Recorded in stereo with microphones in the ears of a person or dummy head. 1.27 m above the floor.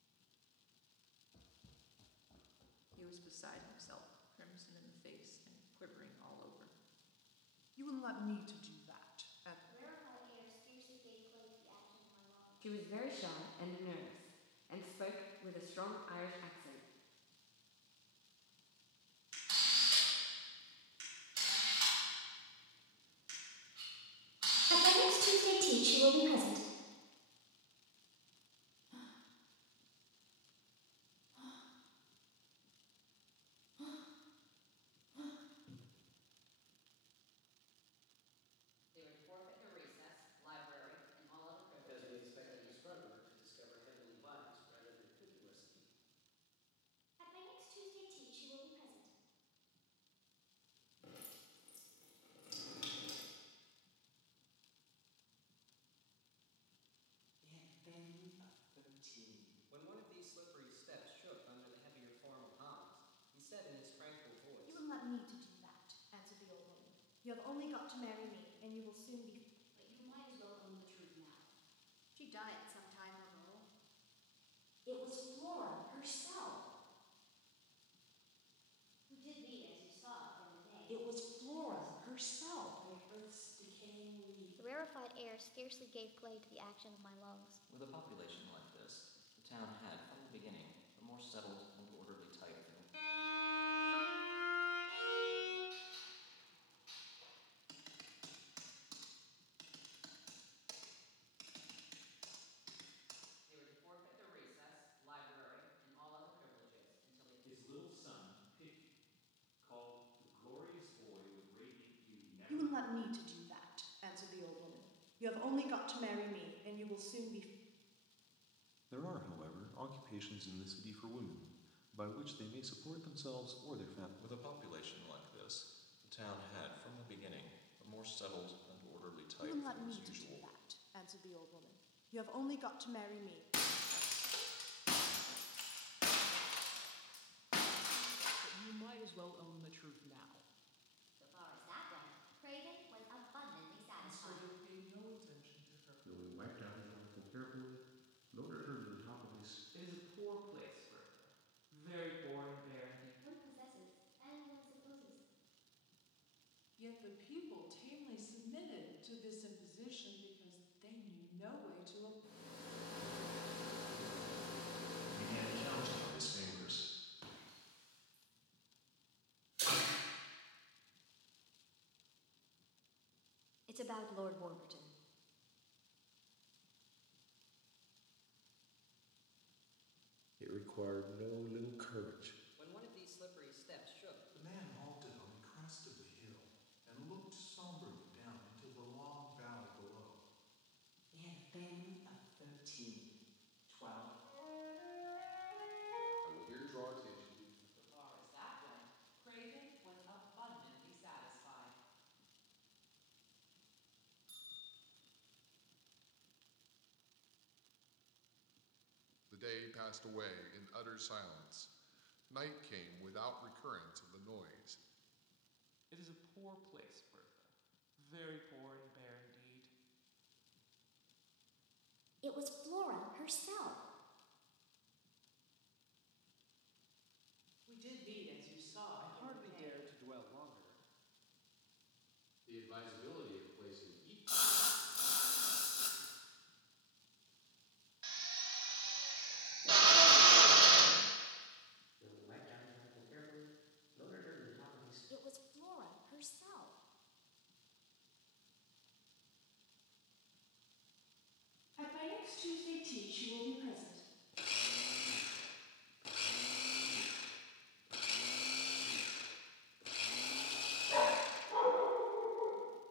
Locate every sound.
1.3 s footsteps: 40° left (ahead or behind), 3 m; by 4.0 s 60° left (ahead or behind), 2.5 m
3.0 s a woman speaking: 70° left (ahead or behind), 1.2 m
7.8 s a woman speaking: 75° left (ahead or behind), 1.0 m
9.7 s a woman speaking: 25° right (ahead or behind), 3 m
12.6 s a woman speaking: 80° left, 1.0 m
19.3 s a camera shutter: 25° right (ahead or behind), 4.5 m
24.7 s a woman speaking: 60° right (ahead or behind), 1.0 m
28.9 s a gasp: 40° left (ahead or behind), 4 m
35.7 s a cupboard door: 30° left (ahead or behind), 0.9 m
38.9 s a woman speaking: 25° left (ahead or behind), 4 m
41.8 s a man speaking: 35° left (ahead or behind), 3.5 m
47.2 s a woman speaking: 35° right (ahead or behind), 3 m
51.0 s dripping: 75° left (ahead or behind), 2.5 m
57.4 s a woman speaking: 45° left (ahead or behind), 4 m
59.7 s a man speaking: 45° right (ahead or behind), 1.7 m
64.7 s a woman speaking: 50° left (ahead or behind), 1.4 m
69.8 s a woman speaking: 45° right (ahead or behind), 3 m
72.2 s a woman speaking: 75° left (ahead or behind), 1.6 m
74.9 s a woman speaking: 20° left (ahead or behind), 4.5 m
79.1 s a woman speaking: 20° left (ahead or behind), 2.5 m
80.9 s a woman speaking: 10° left (ahead or behind), 2 m
82.8 s a woman speaking: 20° right (ahead or behind), 3.5 m
84.6 s a woman speaking: 5° left (ahead or behind), 0.5 m
87.7 s a man speaking: 45° left (ahead or behind), 1.3 m
92.9 s a violin: 75° left (ahead or behind), 1.6 m
95.7 s a gunshot: 45° left (ahead or behind), 4 m
97.7 s typing on a keyboard: 20° right (ahead or behind), 0.8 m
103.5 s a woman speaking: 10° right (ahead or behind), 4.5 m
107.4 s a man speaking: 45° left (ahead or behind), 2 m
112.5 s a woman speaking: 40° right (ahead or behind), 0.7 m
118.9 s a man speaking: centre (ahead or behind), 1.0 m
124.2 s a man speaking: 45° left (ahead or behind), 1.3 m
129.4 s a woman speaking: 20° left (ahead or behind), 0.5 m
133.5 s breaking glass: 50° left (ahead or behind), 1.2 m
138.4 s a woman speaking: 10° right (ahead or behind), 0.5 m
141.2 s a woman speaking: 10° right (ahead or behind), 2 m
144.0 s a woman speaking: 55° right (ahead or behind), 1.9 m
146.1 s a man speaking: 65° right (ahead or behind), 1.7 m
149.7 s a woman speaking: 60° right (ahead or behind), 2 m
153.2 s a woman speaking: 60° right (ahead or behind), 3.5 m
156.8 s a woman speaking: 70° left (ahead or behind), 1.7 m
162.2 s a rattle: 55° left (ahead or behind), 1.8 m
165.1 s a man speaking: 60° left (ahead or behind), 3 m
167.2 s a splash: 35° right (ahead or behind), 2.5 m
173.7 s a woman speaking: 5° right (ahead or behind), 0.9 m
180.4 s a man speaking: 40° right (ahead or behind), 0.7 m
182.6 s a man speaking: 55° left (ahead or behind), 1.3 m
184.3 s a man speaking: 80° left, 3.5 m
191.1 s a woman speaking: 30° left (ahead or behind), 4.5 m
194.2 s a flute: 55° left (ahead or behind), 2.5 m
196.2 s a man speaking: 5° left (ahead or behind), 4.5 m
197.8 s a woman speaking: 30° left (ahead or behind), 3 m
204.3 s a bell: 5° left (ahead or behind), 3.5 m
209.3 s a man speaking: 70° right (ahead or behind), 0.5 m
215.9 s a woman speaking: 20° right (ahead or behind), 0.6 m
222.2 s a woman speaking: 40° right (ahead or behind), 1.0 m
227.7 s a woman speaking: 35° right (ahead or behind), 1.9 m
229.0 s a man speaking: 30° right (ahead or behind), 0.6 m
232.5 s a man speaking: 80° left, 3.5 m
234.3 s a splash: 40° left (ahead or behind), 1.3 m
238.0 s a drill: 25° right (ahead or behind), 0.7 m
242.0 s a man speaking: 80° left, 4.5 m
245.1 s a woman speaking: 85° left, 0.9 m
251.8 s a woman speaking: 45° left (ahead or behind), 2 m
254.3 s a blender: 35° left (ahead or behind), 0.6 m
260.9 s a dog barking: 35° left (ahead or behind), 2.5 m